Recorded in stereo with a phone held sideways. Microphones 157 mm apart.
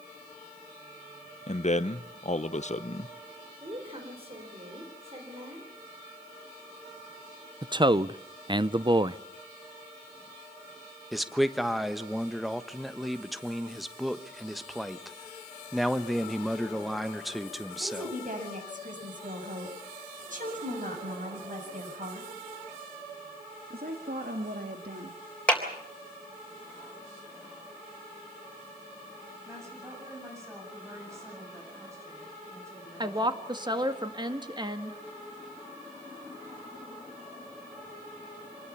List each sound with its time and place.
1.5 s a man speaking: 45° left (ahead or behind), 0.9 m
3.6 s a woman speaking: 35° right (ahead or behind), 4.5 m
7.6 s a man speaking: 30° right (ahead or behind), 0.6 m
11.1 s a man speaking: centre (ahead or behind), 1.1 m
17.8 s a woman speaking: 55° right (ahead or behind), 7 m
23.7 s a woman speaking: 75° right (ahead or behind), 2.5 m
25.5 s a clap: 10° left (ahead or behind), 3.5 m
29.4 s a woman speaking: 20° right (ahead or behind), 9 m
33.0 s a woman speaking: 30° right (ahead or behind), 1.8 m